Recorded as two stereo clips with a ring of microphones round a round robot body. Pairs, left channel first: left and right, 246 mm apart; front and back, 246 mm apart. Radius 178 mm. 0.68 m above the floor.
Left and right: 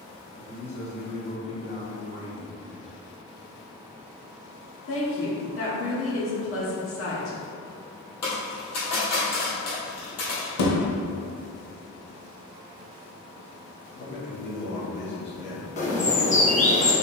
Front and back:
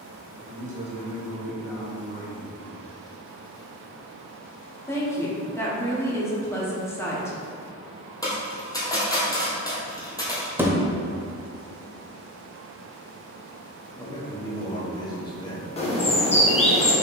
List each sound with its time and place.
0.4 s a man speaking: 150° left, 1.4 m; by 3.0 s 25° left, 1.6 m
4.9 s a woman speaking: 80° left, 1.5 m
8.2 s a dropped coin: 75° left, 1.9 m
10.6 s a thud: 100° left, 0.9 m
13.9 s a man speaking: 70° left, 1.2 m
15.8 s a bird: 50° left, 1.2 m